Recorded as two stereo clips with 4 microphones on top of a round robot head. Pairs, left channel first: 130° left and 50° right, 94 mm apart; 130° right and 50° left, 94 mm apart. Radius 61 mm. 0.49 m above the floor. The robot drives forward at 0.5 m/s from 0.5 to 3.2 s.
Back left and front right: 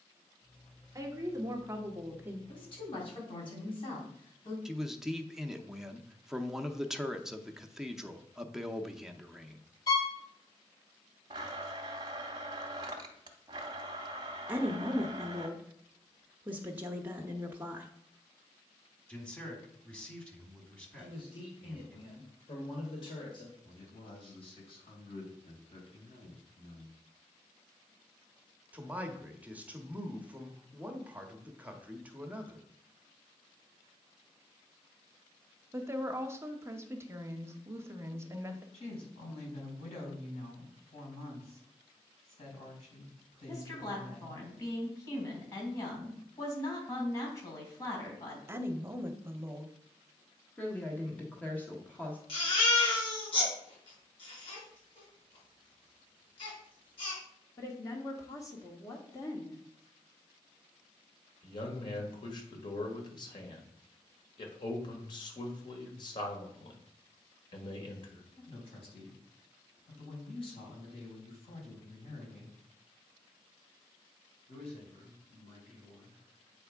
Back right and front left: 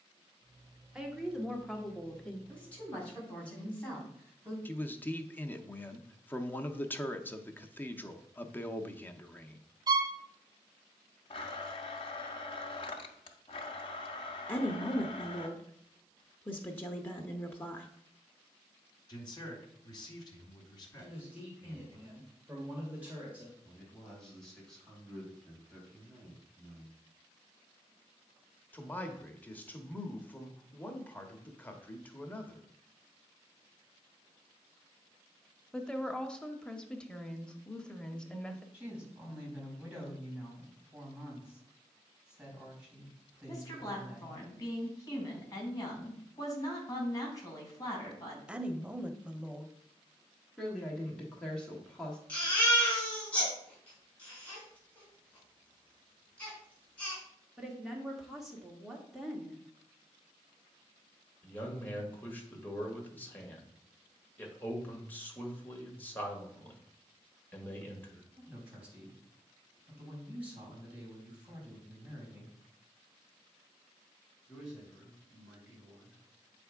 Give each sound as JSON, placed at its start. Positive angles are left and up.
{"t": 0.9, "sound": "a woman speaking", "azimuth_deg": -25, "distance_m": 1.5}
{"t": 2.5, "sound": "a woman speaking", "azimuth_deg": 155, "distance_m": 3.0}
{"t": 4.7, "sound": "a man speaking", "azimuth_deg": -130, "distance_m": 0.6}
{"t": 9.9, "sound": "a violin", "azimuth_deg": 85, "distance_m": 1.0}
{"t": 11.3, "sound": "a blender", "azimuth_deg": -95, "distance_m": 0.6}
{"t": 14.5, "sound": "a woman speaking", "azimuth_deg": -90, "distance_m": 0.8}
{"t": 19.1, "sound": "a man speaking", "azimuth_deg": -160, "distance_m": 1.8}
{"t": 21.0, "sound": "a man speaking", "azimuth_deg": 120, "distance_m": 2.0}
{"t": 23.6, "sound": "a man speaking", "azimuth_deg": 145, "distance_m": 3.5}
{"t": 28.7, "sound": "a man speaking", "azimuth_deg": -95, "distance_m": 1.1}
{"t": 35.7, "sound": "a woman speaking", "azimuth_deg": -60, "distance_m": 0.9}
{"t": 38.7, "sound": "a woman speaking", "azimuth_deg": 130, "distance_m": 4.0}
{"t": 43.5, "sound": "a woman speaking", "azimuth_deg": 175, "distance_m": 3.0}
{"t": 48.5, "sound": "a woman speaking", "azimuth_deg": -15, "distance_m": 0.8}
{"t": 50.6, "sound": "a woman speaking", "azimuth_deg": 165, "distance_m": 1.3}
{"t": 52.3, "sound": "a baby crying", "azimuth_deg": 155, "distance_m": 3.5}
{"t": 57.6, "sound": "a woman speaking", "azimuth_deg": 135, "distance_m": 1.6}
{"t": 61.4, "sound": "a man speaking", "azimuth_deg": 160, "distance_m": 1.7}
{"t": 68.4, "sound": "a man speaking", "azimuth_deg": 125, "distance_m": 3.5}
{"t": 74.5, "sound": "a man speaking", "azimuth_deg": 135, "distance_m": 3.5}